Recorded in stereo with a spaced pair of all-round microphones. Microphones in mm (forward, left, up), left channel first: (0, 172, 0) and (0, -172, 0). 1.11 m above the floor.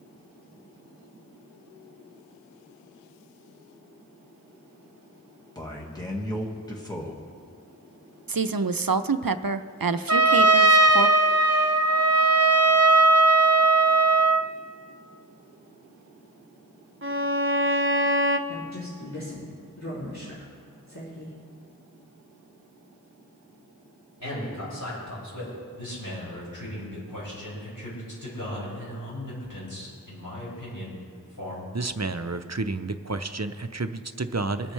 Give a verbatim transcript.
By Daniel Defoe. Season with salt and pepper, add a few capers, pork. Now just listen, Ronoshka, said he. Endicott sign comes with it. This manner of treating the question attributes to God an omnipotence, in my opinion, far. This manner of treating the question attributes to God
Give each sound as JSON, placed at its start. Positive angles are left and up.
{"t": 5.5, "sound": "a man speaking", "side_deg": 10, "distance_m": 1.5}
{"t": 8.3, "sound": "a woman speaking", "side_deg": -80, "distance_m": 0.5}
{"t": 10.1, "sound": "a trumpet", "side_deg": -45, "distance_m": 0.6}
{"t": 17.0, "sound": "a violin", "side_deg": -35, "distance_m": 0.7}
{"t": 18.5, "sound": "a woman speaking", "side_deg": 50, "distance_m": 3.0}
{"t": 24.2, "sound": "a man speaking", "side_deg": 60, "distance_m": 6.0}
{"t": 25.8, "sound": "a man speaking", "side_deg": 70, "distance_m": 6.0}
{"t": 31.7, "sound": "a man speaking", "side_deg": -50, "distance_m": 0.6}